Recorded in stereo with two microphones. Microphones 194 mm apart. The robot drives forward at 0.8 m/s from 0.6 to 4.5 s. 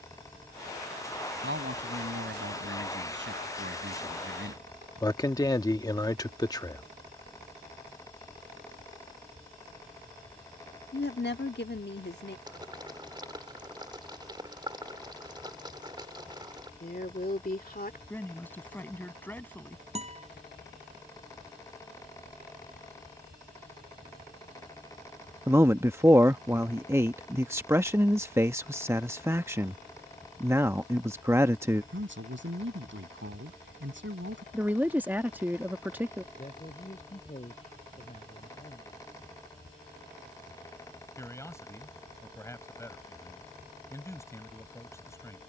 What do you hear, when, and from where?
1.4 s a man speaking: 75° right (ahead or behind); by 4.6 s 70° right (ahead or behind)
5.0 s a man speaking: 20° left (ahead or behind)
10.9 s a woman speaking: 60° left (ahead or behind)
12.5 s boiling: 20° right (ahead or behind)
16.8 s a woman speaking: 50° left (ahead or behind)
18.1 s a man speaking: 10° left (ahead or behind)
19.9 s a guitar: 35° right (ahead or behind)
25.5 s a man speaking: 15° right (ahead or behind)
31.9 s a man speaking: 80° right
34.5 s a woman speaking: 10° right (ahead or behind)
36.3 s a man speaking: 35° left (ahead or behind)
41.2 s a man speaking: 15° left (ahead or behind)